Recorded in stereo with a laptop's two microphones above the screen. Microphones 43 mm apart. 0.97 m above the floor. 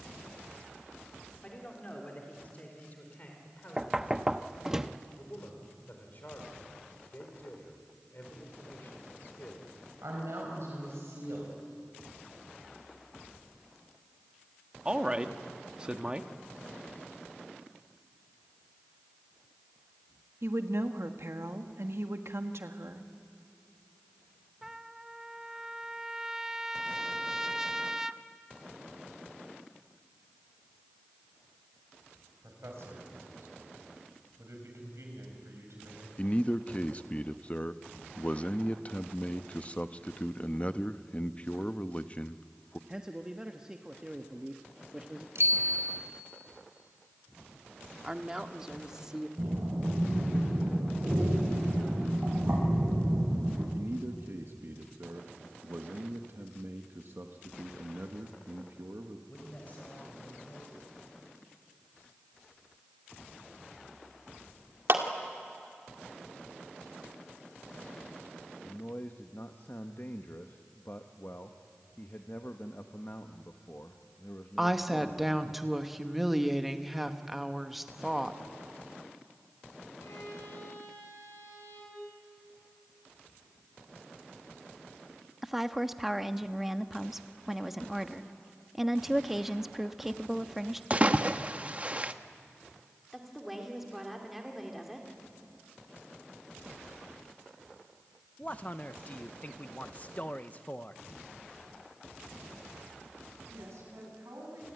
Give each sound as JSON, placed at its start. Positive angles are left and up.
{"t": 1.4, "sound": "a man speaking", "side_deg": 30, "distance_m": 3.0}
{"t": 3.8, "sound": "knocking", "side_deg": -15, "distance_m": 0.8}
{"t": 5.2, "sound": "a man speaking", "side_deg": 45, "distance_m": 4.5}
{"t": 10.0, "sound": "a woman speaking", "side_deg": -75, "distance_m": 4.5}
{"t": 14.8, "sound": "a woman speaking", "side_deg": -20, "distance_m": 1.6}
{"t": 20.4, "sound": "a woman speaking", "side_deg": -70, "distance_m": 1.6}
{"t": 24.6, "sound": "a trumpet", "side_deg": -10, "distance_m": 0.7}
{"t": 32.4, "sound": "a man speaking", "side_deg": -75, "distance_m": 6.0}
{"t": 36.2, "sound": "a man speaking", "side_deg": 30, "distance_m": 0.9}
{"t": 42.9, "sound": "a man speaking", "side_deg": -15, "distance_m": 1.3}
{"t": 45.4, "sound": "a bicycle bell", "side_deg": -80, "distance_m": 2.5}
{"t": 48.0, "sound": "a woman speaking", "side_deg": -15, "distance_m": 1.7}
{"t": 49.4, "sound": "breathing", "side_deg": -55, "distance_m": 9.5}
{"t": 53.7, "sound": "a man speaking", "side_deg": -60, "distance_m": 1.4}
{"t": 59.3, "sound": "a man speaking", "side_deg": 35, "distance_m": 5.0}
{"t": 64.9, "sound": "a clap", "side_deg": -60, "distance_m": 2.0}
{"t": 68.6, "sound": "a man speaking", "side_deg": 50, "distance_m": 1.2}
{"t": 74.6, "sound": "a woman speaking", "side_deg": -5, "distance_m": 0.9}
{"t": 80.0, "sound": "a violin", "side_deg": 85, "distance_m": 6.5}
{"t": 85.4, "sound": "a woman speaking", "side_deg": -5, "distance_m": 1.2}
{"t": 90.9, "sound": "a splash", "side_deg": -30, "distance_m": 0.9}
{"t": 93.1, "sound": "a woman speaking", "side_deg": -5, "distance_m": 2.5}
{"t": 98.4, "sound": "a man speaking", "side_deg": 35, "distance_m": 0.8}
{"t": 103.5, "sound": "a woman speaking", "side_deg": -85, "distance_m": 8.5}